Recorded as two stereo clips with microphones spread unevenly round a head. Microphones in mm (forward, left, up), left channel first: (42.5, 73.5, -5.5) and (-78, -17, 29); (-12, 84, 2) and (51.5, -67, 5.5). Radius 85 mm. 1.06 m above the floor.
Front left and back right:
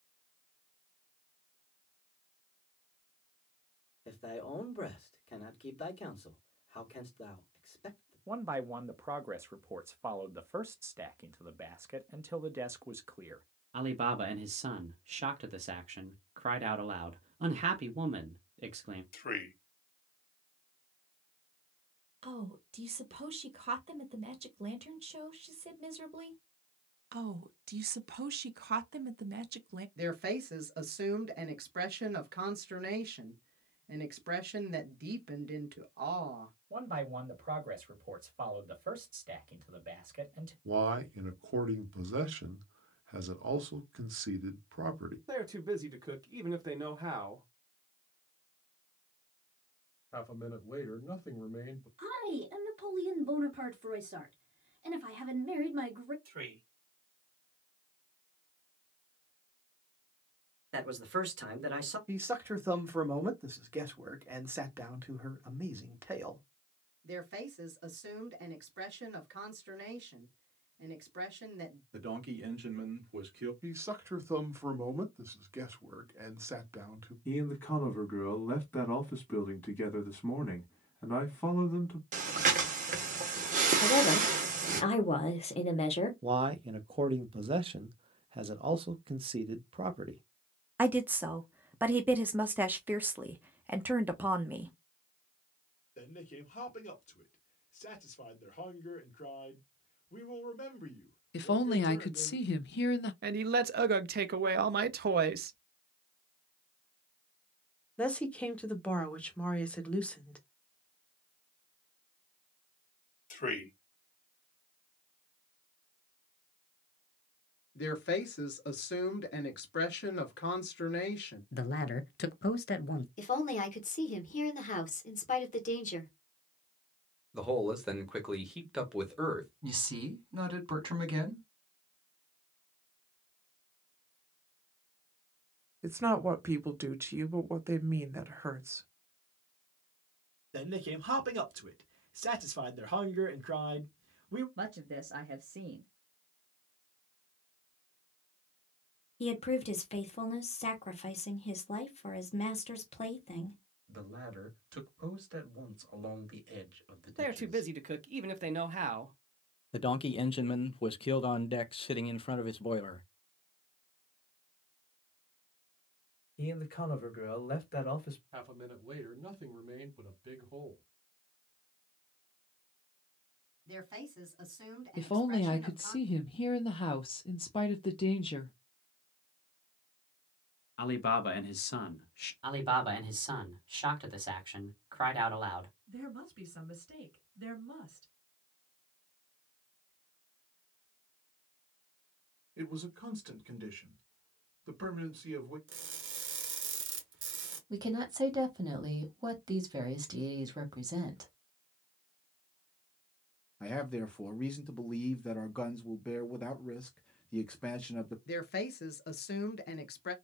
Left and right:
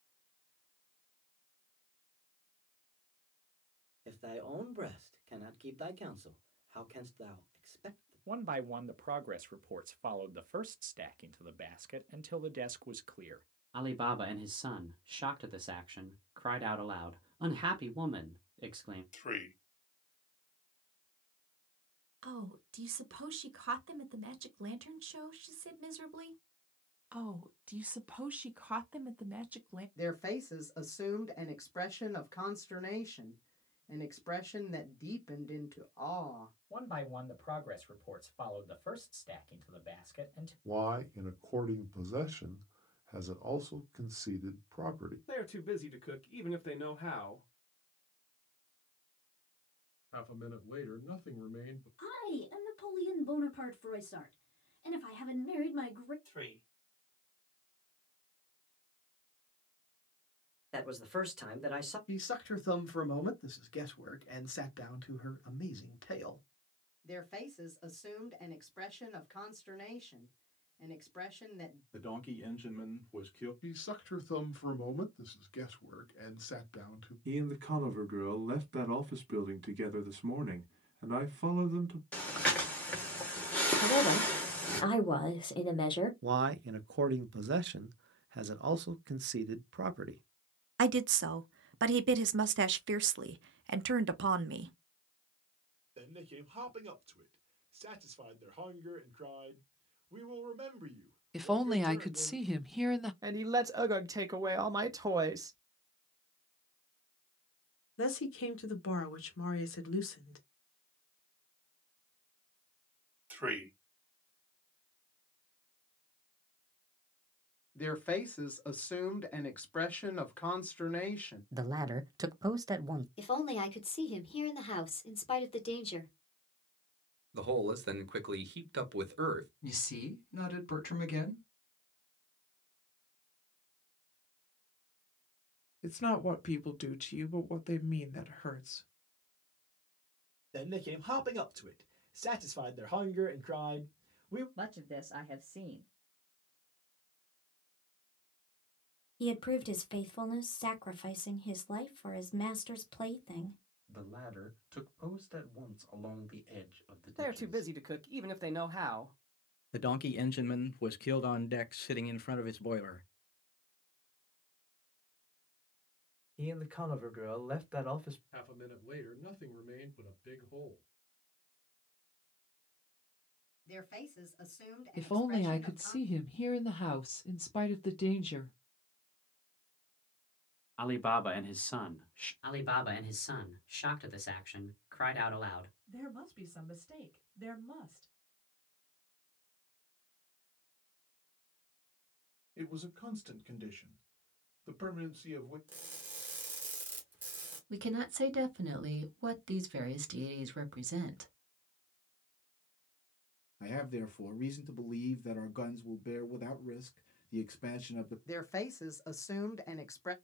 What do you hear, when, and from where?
4.0 s a man speaking: 15° right, 1.4 m
8.3 s a man speaking: 60° right, 0.5 m
13.7 s a man speaking: 110° right, 0.6 m
19.1 s a man speaking: 65° left, 0.9 m
22.2 s a woman speaking: 80° right, 0.9 m
27.1 s a woman speaking: 150° right, 0.6 m
30.0 s a woman speaking: 175° right, 0.9 m
36.7 s a man speaking: straight behind, 1.9 m
40.6 s a man speaking: 140° right, 1.0 m
45.3 s a man speaking: 145° left, 0.9 m
50.1 s a man speaking: 110° left, 1.2 m
52.0 s a woman speaking: 165° left, 1.8 m
56.2 s a man speaking: 175° right, 1.9 m
60.7 s a man speaking: 155° right, 1.6 m
62.1 s a man speaking: 140° left, 1.2 m
67.0 s a woman speaking: 160° right, 1.6 m
71.9 s a man speaking: 165° right, 1.7 m
73.6 s a man speaking: 140° left, 1.2 m
77.2 s a man speaking: 45° right, 1.3 m
82.1 s breathing: 165° right, 1.1 m
83.8 s a woman speaking: 55° left, 1.1 m
86.2 s a man speaking: 80° right, 0.5 m
90.8 s a woman speaking: 60° right, 0.6 m
96.0 s a man speaking: 10° right, 1.5 m
101.3 s a woman speaking: 20° left, 0.6 m
103.2 s a man speaking: 135° right, 0.6 m
108.0 s a woman speaking: 115° left, 1.1 m
113.3 s a man speaking: 15° left, 1.3 m
117.8 s a woman speaking: 30° left, 1.4 m
121.5 s a man speaking: 5° left, 0.5 m
123.2 s a woman speaking: 60° left, 1.3 m
127.3 s a man speaking: 50° right, 1.0 m
129.6 s a woman speaking: 155° left, 2.5 m
135.8 s a woman speaking: 135° left, 0.7 m
140.5 s a man speaking: 140° right, 1.1 m
144.6 s a woman speaking: 120° right, 0.6 m
149.2 s a woman speaking: 55° left, 1.1 m
153.9 s a man speaking: 150° right, 1.7 m
157.2 s a man speaking: 120° right, 0.6 m
159.7 s a man speaking: 85° left, 0.5 m
166.4 s a man speaking: 15° left, 1.5 m
168.3 s a man speaking: 160° left, 2.5 m
173.7 s a woman speaking: 155° left, 2.5 m
175.0 s a woman speaking: 65° left, 0.6 m
180.8 s a man speaking: 30° left, 1.1 m
182.4 s a man speaking: 155° left, 2 m
185.9 s a woman speaking: 150° right, 2 m
192.6 s a man speaking: 150° right, 1.6 m
195.7 s crushing: 150° right, 1.4 m
197.7 s a woman speaking: 70° right, 1.0 m
203.6 s a man speaking: 105° left, 0.7 m
208.3 s a woman speaking: 40° left, 0.7 m